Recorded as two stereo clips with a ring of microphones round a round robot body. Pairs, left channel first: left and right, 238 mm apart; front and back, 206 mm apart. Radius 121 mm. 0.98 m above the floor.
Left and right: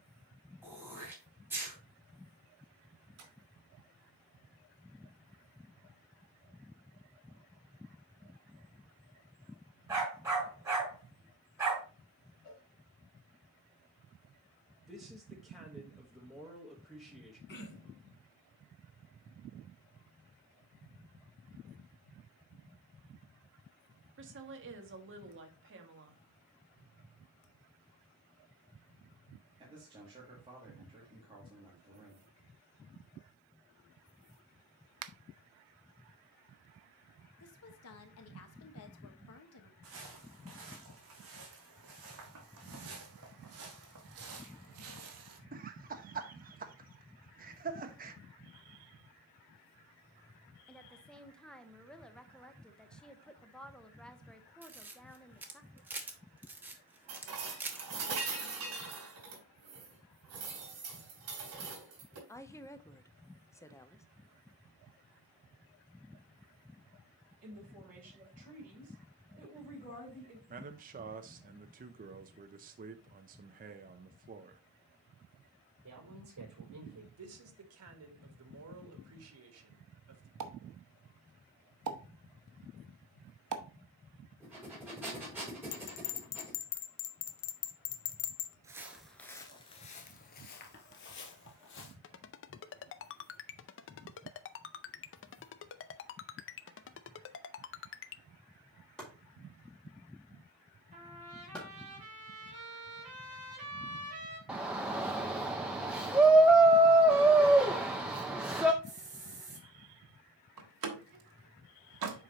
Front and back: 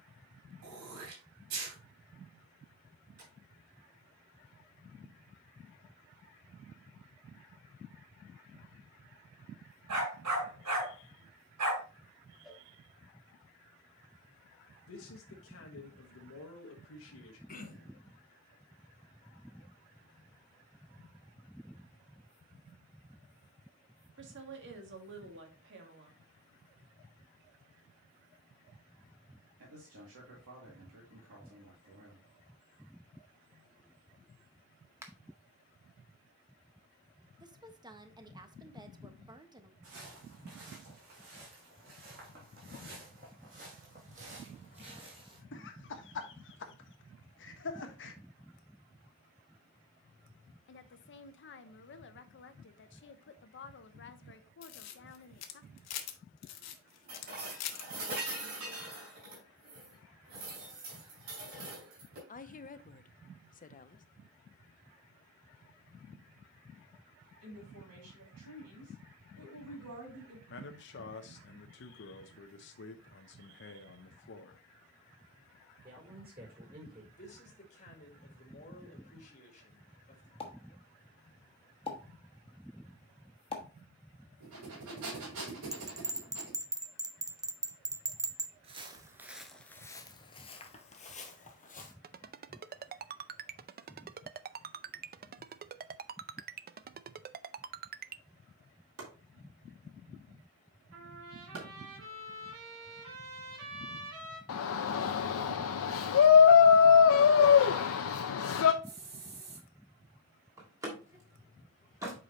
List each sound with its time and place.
0.6 s throat clearing: 170° right, 3.5 m
3.2 s tapping: 120° right, 4.5 m
9.9 s a dog barking: 170° right, 4.5 m
12.4 s a cowbell: 90° left, 1.9 m
14.9 s a man speaking: straight ahead, 1.2 m
17.5 s throat clearing: 45° left, 1.6 m
24.2 s a woman speaking: 135° right, 1.5 m
29.6 s a man speaking: 160° right, 2 m
35.0 s a finger snap: 100° right, 0.6 m
37.4 s a woman speaking: 110° left, 1.3 m
39.8 s footsteps: 130° right, 4.5 m; by 45.4 s 110° right, 1.8 m
45.5 s laughter: 35° right, 1.2 m
50.7 s a woman speaking: 5° left, 0.8 m
54.6 s a camera shutter: 5° right, 1.0 m
57.1 s dishes clattering: 125° right, 4 m
62.3 s a woman speaking: 20° left, 0.6 m
67.4 s a woman speaking: 155° right, 4.5 m
70.5 s a man speaking: 35° right, 0.6 m
75.8 s a man speaking: 125° right, 4.5 m
77.2 s a man speaking: 60° right, 1.4 m
80.4 s a pop: 70° right, 1.0 m
84.4 s breathing: 170° right, 4 m
85.7 s a bell: 105° left, 0.7 m
88.6 s footsteps: 155° right, 1.0 m; by 91.9 s 50° left, 2 m
92.0 s a ringtone: 130° left, 0.5 m
99.0 s chopping: 175° left, 3.5 m
100.9 s a trumpet: 150° right, 3 m
104.5 s a shout: 5° right, 0.5 m
108.8 s a hiss: 155° right, 4.5 m
110.6 s a door slam: 100° right, 1.4 m